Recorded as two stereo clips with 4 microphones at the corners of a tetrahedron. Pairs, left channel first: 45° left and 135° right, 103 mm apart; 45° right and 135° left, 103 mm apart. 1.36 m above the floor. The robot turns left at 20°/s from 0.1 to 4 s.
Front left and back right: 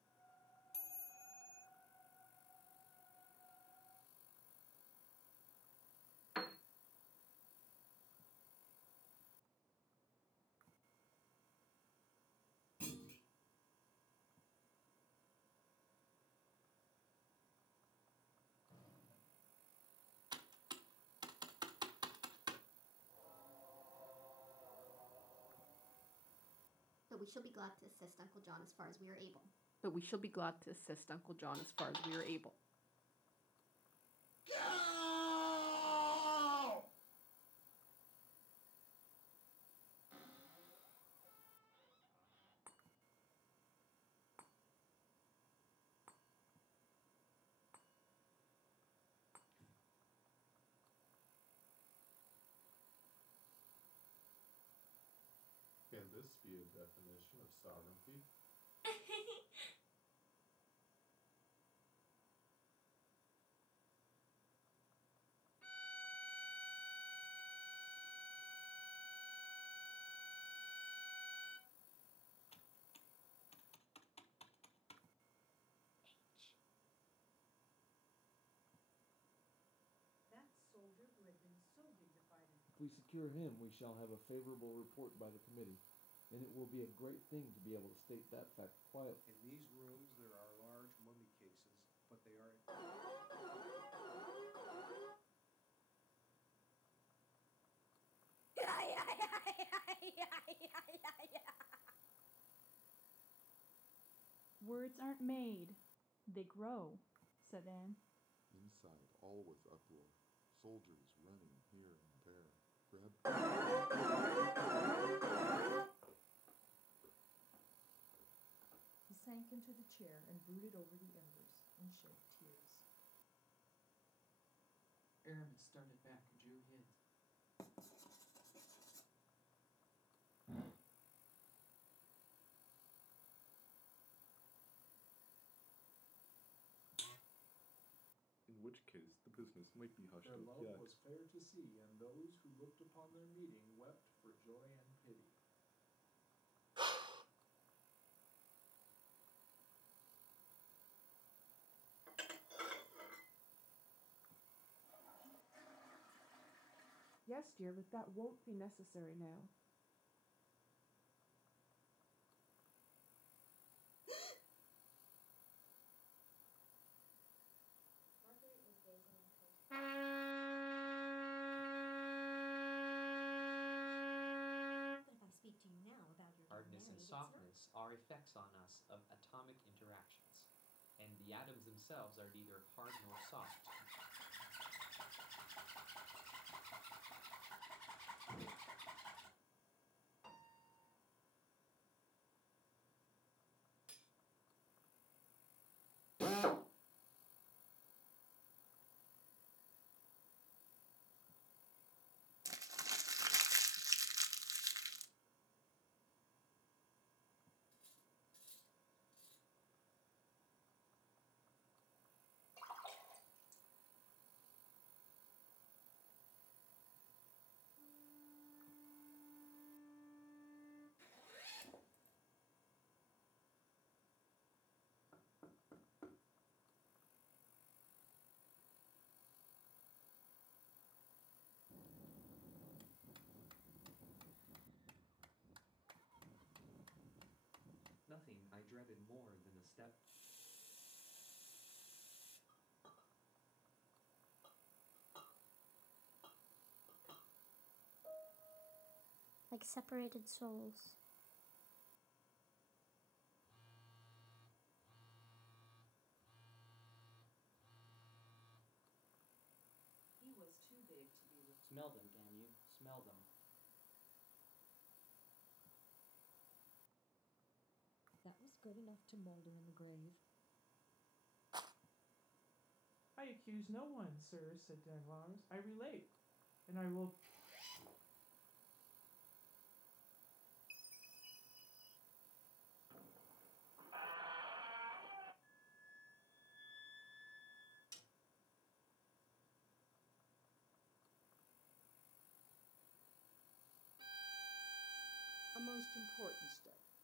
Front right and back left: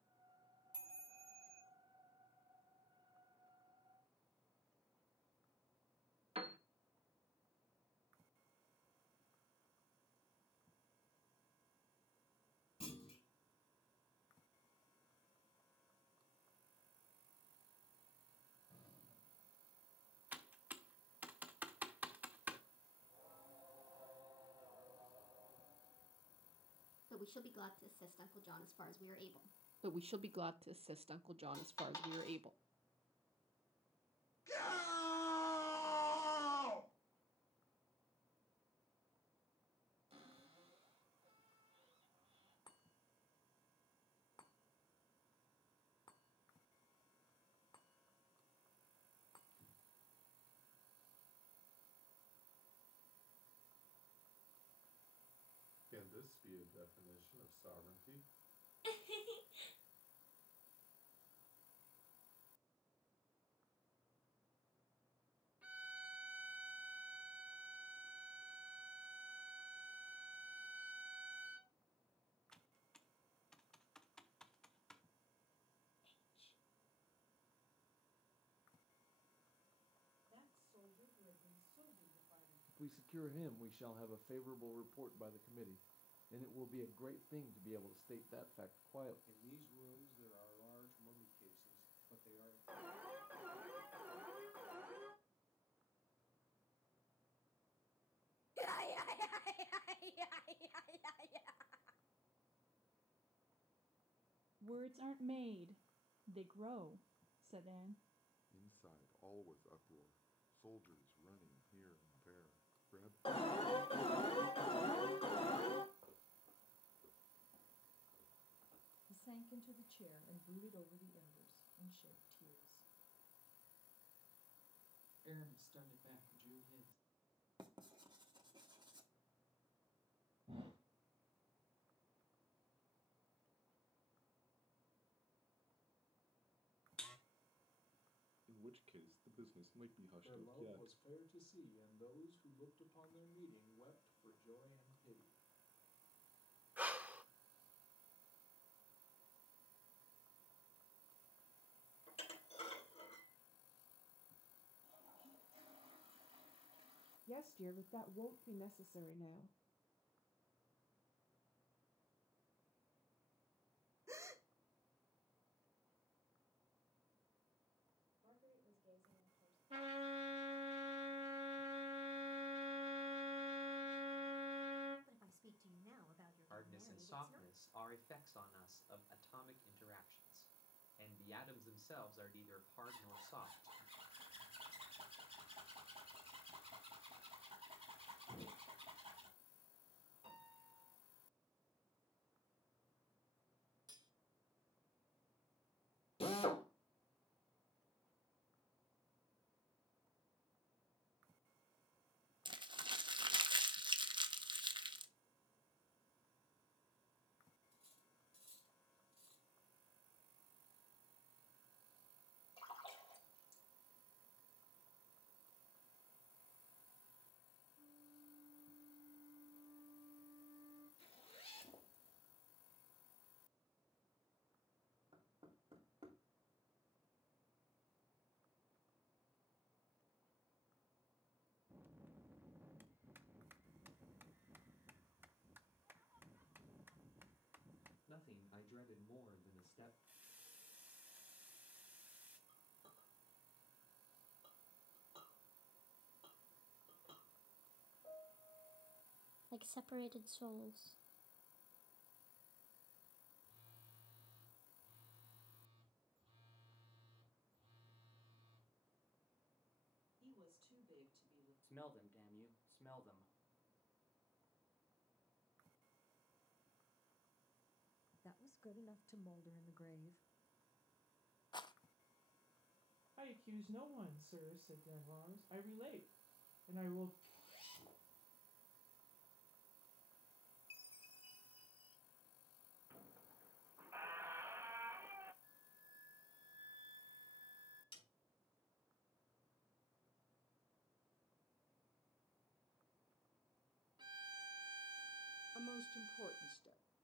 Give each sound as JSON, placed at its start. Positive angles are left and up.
{"t": 0.7, "sound": "a chime", "azimuth_deg": 60, "distance_m": 3.0}
{"t": 6.3, "sound": "a piano", "azimuth_deg": 135, "distance_m": 1.2}
{"t": 12.8, "sound": "a clunk", "azimuth_deg": -30, "distance_m": 4.5}
{"t": 18.7, "sound": "an explosion", "azimuth_deg": -5, "distance_m": 3.5}
{"t": 20.3, "sound": "typing on a keyboard", "azimuth_deg": -155, "distance_m": 0.9}
{"t": 23.0, "sound": "singing", "azimuth_deg": 175, "distance_m": 1.6}
{"t": 27.1, "sound": "a woman speaking", "azimuth_deg": -80, "distance_m": 1.6}
{"t": 29.8, "sound": "a woman speaking", "azimuth_deg": 115, "distance_m": 0.7}
{"t": 31.5, "sound": "a dropped coin", "azimuth_deg": 5, "distance_m": 2.5}
{"t": 34.5, "sound": "a scream", "azimuth_deg": 15, "distance_m": 2.5}
{"t": 40.1, "sound": "a cupboard door", "azimuth_deg": 150, "distance_m": 2.5}
{"t": 42.7, "sound": "a chime", "azimuth_deg": -70, "distance_m": 1.4}
{"t": 49.5, "sound": "breathing", "azimuth_deg": -50, "distance_m": 1.3}
{"t": 55.9, "sound": "a man speaking", "azimuth_deg": 100, "distance_m": 2.5}
{"t": 58.8, "sound": "a giggle", "azimuth_deg": -25, "distance_m": 3.5}
{"t": 65.6, "sound": "a violin", "azimuth_deg": 90, "distance_m": 0.8}
{"t": 72.5, "sound": "typing on a keyboard", "azimuth_deg": 40, "distance_m": 0.8}
{"t": 76.0, "sound": "whispering", "azimuth_deg": -40, "distance_m": 1.1}
{"t": 80.3, "sound": "a woman speaking", "azimuth_deg": 120, "distance_m": 6.0}
{"t": 82.7, "sound": "a man speaking", "azimuth_deg": 50, "distance_m": 0.7}
{"t": 89.3, "sound": "a man speaking", "azimuth_deg": -45, "distance_m": 1.6}
{"t": 92.7, "sound": "an alarm", "azimuth_deg": 70, "distance_m": 1.5}
{"t": 98.6, "sound": "laughter", "azimuth_deg": -5, "distance_m": 0.5}
{"t": 104.6, "sound": "a woman speaking", "azimuth_deg": 120, "distance_m": 0.5}
{"t": 108.5, "sound": "a man speaking", "azimuth_deg": -115, "distance_m": 0.8}
{"t": 113.2, "sound": "an alarm", "azimuth_deg": -70, "distance_m": 2.0}
{"t": 116.0, "sound": "footsteps", "azimuth_deg": 135, "distance_m": 3.5}
{"t": 119.1, "sound": "a woman speaking", "azimuth_deg": -15, "distance_m": 1.4}
{"t": 125.2, "sound": "a woman speaking", "azimuth_deg": 110, "distance_m": 4.0}
{"t": 127.6, "sound": "writing", "azimuth_deg": 95, "distance_m": 1.4}
{"t": 130.5, "sound": "a thud", "azimuth_deg": 135, "distance_m": 6.5}
{"t": 137.0, "sound": "a buzzer", "azimuth_deg": 35, "distance_m": 1.5}
{"t": 138.5, "sound": "a man speaking", "azimuth_deg": 115, "distance_m": 1.2}
{"t": 140.2, "sound": "a man speaking", "azimuth_deg": -20, "distance_m": 3.5}
{"t": 146.8, "sound": "breathing", "azimuth_deg": -155, "distance_m": 0.9}
{"t": 152.1, "sound": "dishes clattering", "azimuth_deg": -55, "distance_m": 4.0}
{"t": 154.8, "sound": "a toilet flushing", "azimuth_deg": 135, "distance_m": 6.0}
{"t": 157.3, "sound": "a woman speaking", "azimuth_deg": -25, "distance_m": 0.8}
{"t": 164.1, "sound": "a gasp", "azimuth_deg": 75, "distance_m": 0.6}
{"t": 168.2, "sound": "a woman speaking", "azimuth_deg": 135, "distance_m": 4.5}
{"t": 169.7, "sound": "a trumpet", "azimuth_deg": 130, "distance_m": 3.0}
{"t": 175.1, "sound": "a woman speaking", "azimuth_deg": 80, "distance_m": 1.9}
{"t": 176.5, "sound": "a man speaking", "azimuth_deg": 10, "distance_m": 1.9}
{"t": 182.8, "sound": "a zipper", "azimuth_deg": 125, "distance_m": 6.5}
{"t": 188.3, "sound": "a thud", "azimuth_deg": -40, "distance_m": 3.0}
{"t": 190.2, "sound": "a piano", "azimuth_deg": 135, "distance_m": 3.5}
{"t": 193.9, "sound": "cutlery clinking", "azimuth_deg": 150, "distance_m": 0.8}
{"t": 196.2, "sound": "a drill", "azimuth_deg": -35, "distance_m": 1.8}
{"t": 202.4, "sound": "crumpling", "azimuth_deg": 170, "distance_m": 0.7}
{"t": 207.7, "sound": "cutlery clinking", "azimuth_deg": 125, "distance_m": 3.0}
{"t": 212.6, "sound": "a splash", "azimuth_deg": -20, "distance_m": 3.5}
{"t": 217.8, "sound": "a flute", "azimuth_deg": 135, "distance_m": 4.5}
{"t": 221.0, "sound": "a zipper", "azimuth_deg": -25, "distance_m": 1.9}
{"t": 225.1, "sound": "knocking", "azimuth_deg": 115, "distance_m": 3.0}
{"t": 231.7, "sound": "a bell", "azimuth_deg": -155, "distance_m": 0.6}
{"t": 238.1, "sound": "a man speaking", "azimuth_deg": -45, "distance_m": 2.5}
{"t": 240.0, "sound": "a running tap", "azimuth_deg": 60, "distance_m": 1.1}
{"t": 242.5, "sound": "a clink", "azimuth_deg": 115, "distance_m": 4.0}
{"t": 248.0, "sound": "a piano", "azimuth_deg": -25, "distance_m": 4.0}
{"t": 249.5, "sound": "a woman speaking", "azimuth_deg": 165, "distance_m": 0.6}
{"t": 253.4, "sound": "a phone buzzing", "azimuth_deg": 125, "distance_m": 2.5}
{"t": 260.2, "sound": "a woman speaking", "azimuth_deg": 115, "distance_m": 5.0}
{"t": 261.6, "sound": "a man speaking", "azimuth_deg": 25, "distance_m": 1.6}
{"t": 268.2, "sound": "a woman speaking", "azimuth_deg": 20, "distance_m": 0.9}
{"t": 271.5, "sound": "a rattle", "azimuth_deg": -90, "distance_m": 0.5}
{"t": 273.2, "sound": "a woman speaking", "azimuth_deg": 115, "distance_m": 1.3}
{"t": 277.2, "sound": "a zipper", "azimuth_deg": -60, "distance_m": 2.5}
{"t": 280.7, "sound": "a chime", "azimuth_deg": -60, "distance_m": 0.8}
{"t": 282.9, "sound": "a squeak", "azimuth_deg": -165, "distance_m": 0.5}
{"t": 285.4, "sound": "a flute", "azimuth_deg": 120, "distance_m": 4.5}
{"t": 287.9, "sound": "a snare drum", "azimuth_deg": -10, "distance_m": 4.0}
{"t": 294.0, "sound": "a violin", "azimuth_deg": 180, "distance_m": 0.7}
{"t": 295.6, "sound": "a woman speaking", "azimuth_deg": -80, "distance_m": 1.0}